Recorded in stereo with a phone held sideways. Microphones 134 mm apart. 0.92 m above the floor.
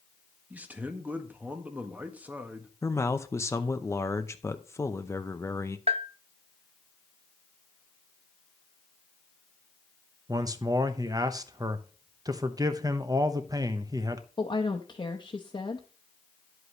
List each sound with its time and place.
0.5 s a man speaking: 10° right (ahead or behind), 1.5 m
2.8 s a man speaking: 20° left (ahead or behind), 0.6 m
5.9 s a bell: 50° right (ahead or behind), 0.6 m
10.3 s a man speaking: 30° right (ahead or behind), 0.9 m
14.4 s a woman speaking: 35° left (ahead or behind), 0.9 m